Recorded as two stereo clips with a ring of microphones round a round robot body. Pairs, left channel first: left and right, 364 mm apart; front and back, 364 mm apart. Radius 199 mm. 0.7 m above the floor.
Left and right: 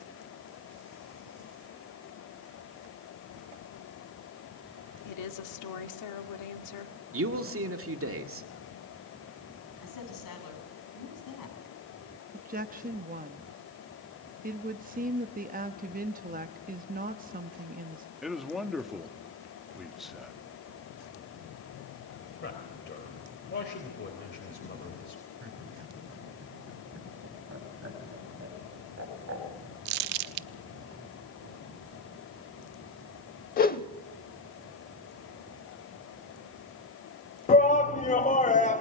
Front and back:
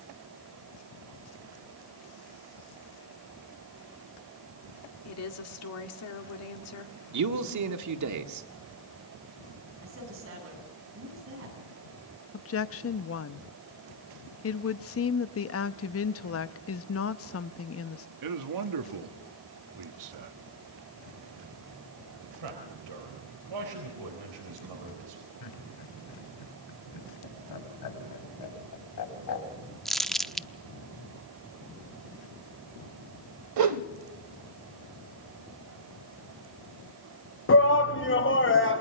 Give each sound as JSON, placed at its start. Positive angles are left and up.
{"t": 5.0, "sound": "a woman speaking", "azimuth_deg": 50, "distance_m": 1.8}
{"t": 7.1, "sound": "a man speaking", "azimuth_deg": -140, "distance_m": 1.9}
{"t": 9.8, "sound": "a woman speaking", "azimuth_deg": 120, "distance_m": 7.5}
{"t": 12.3, "sound": "a woman speaking", "azimuth_deg": -35, "distance_m": 0.8}
{"t": 18.2, "sound": "a man speaking", "azimuth_deg": 180, "distance_m": 1.6}
{"t": 22.4, "sound": "a man speaking", "azimuth_deg": 150, "distance_m": 4.0}
{"t": 25.4, "sound": "laughter", "azimuth_deg": -30, "distance_m": 5.5}
{"t": 29.9, "sound": "crumpling", "azimuth_deg": -90, "distance_m": 0.8}
{"t": 33.6, "sound": "a whoosh", "azimuth_deg": 150, "distance_m": 0.6}
{"t": 37.5, "sound": "a shout", "azimuth_deg": 30, "distance_m": 0.7}